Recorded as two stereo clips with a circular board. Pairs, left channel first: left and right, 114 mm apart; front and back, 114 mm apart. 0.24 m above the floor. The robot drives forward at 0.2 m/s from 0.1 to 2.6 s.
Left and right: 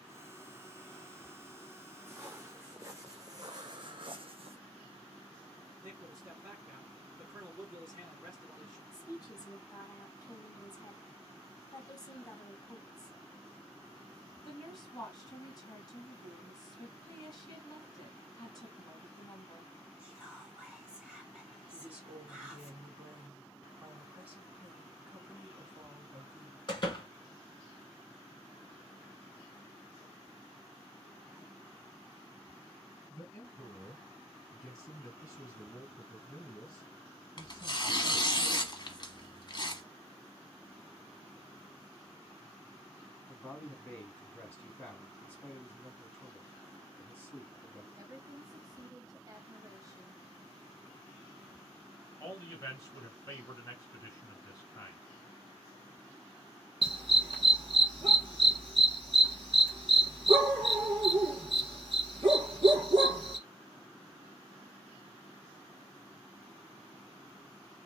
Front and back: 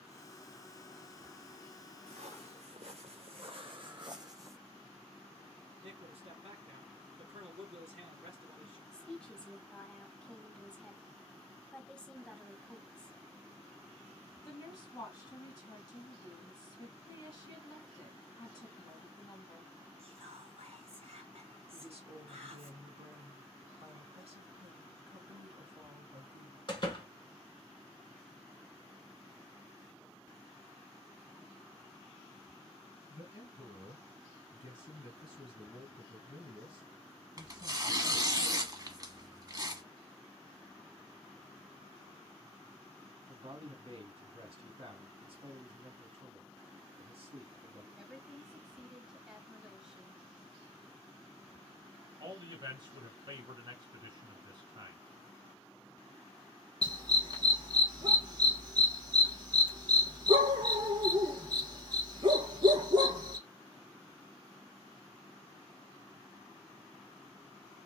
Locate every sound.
2.1 s footsteps: 160° right, 1.7 m; by 4.6 s 115° right, 1.0 m
5.8 s a man speaking: 150° right, 3 m
8.9 s a woman speaking: 75° left, 1.4 m
14.4 s a woman speaking: 45° left, 2 m
20.0 s whispering: 170° right, 2 m
21.7 s a woman speaking: 165° right, 3 m
26.7 s a door slam: 45° left, 1.7 m
33.1 s a man speaking: 35° left, 2.5 m
37.4 s tearing paper: 130° left, 1.0 m
43.3 s a man speaking: 165° left, 2 m
48.0 s a woman speaking: 100° right, 1.2 m
52.2 s a man speaking: 145° left, 1.7 m
56.8 s a dog barking: 135° right, 2.5 m